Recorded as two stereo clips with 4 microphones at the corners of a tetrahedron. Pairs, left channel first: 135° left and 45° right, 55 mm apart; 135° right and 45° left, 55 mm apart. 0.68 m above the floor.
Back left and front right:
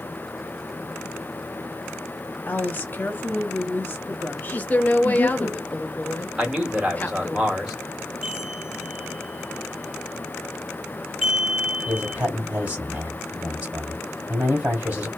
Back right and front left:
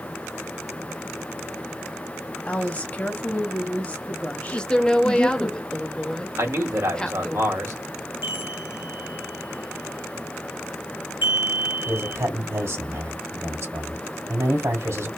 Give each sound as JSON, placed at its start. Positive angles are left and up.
{"t": 2.5, "sound": "a woman speaking", "azimuth_deg": 175, "distance_m": 0.8}
{"t": 4.5, "sound": "a woman speaking", "azimuth_deg": 165, "distance_m": 0.7}
{"t": 6.4, "sound": "a man speaking", "azimuth_deg": 35, "distance_m": 1.6}
{"t": 8.2, "sound": "a chime", "azimuth_deg": 35, "distance_m": 2.0}
{"t": 11.9, "sound": "a man speaking", "azimuth_deg": 15, "distance_m": 2.0}